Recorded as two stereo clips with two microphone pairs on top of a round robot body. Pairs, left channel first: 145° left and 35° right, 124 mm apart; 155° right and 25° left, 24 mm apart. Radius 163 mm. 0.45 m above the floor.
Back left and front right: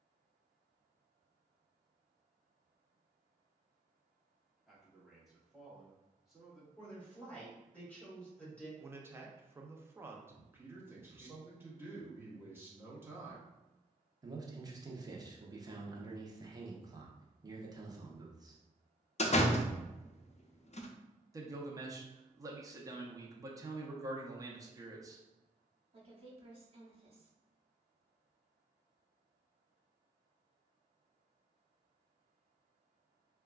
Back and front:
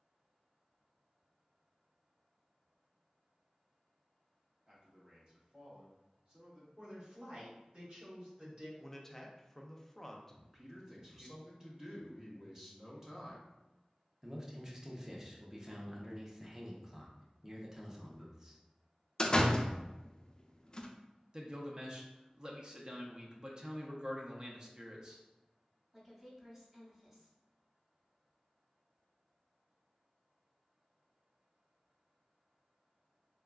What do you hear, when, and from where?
4.7 s a man speaking: 50° left, 1.4 m
6.8 s a woman speaking: 65° left, 1.7 m
8.8 s a man speaking: 85° right, 0.7 m
10.3 s a man speaking: 10° left, 1.1 m
14.2 s a man speaking: 20° right, 0.9 m
19.2 s a door slam: 145° left, 0.5 m
21.3 s a man speaking: 5° left, 0.8 m
25.9 s a woman speaking: 40° right, 1.6 m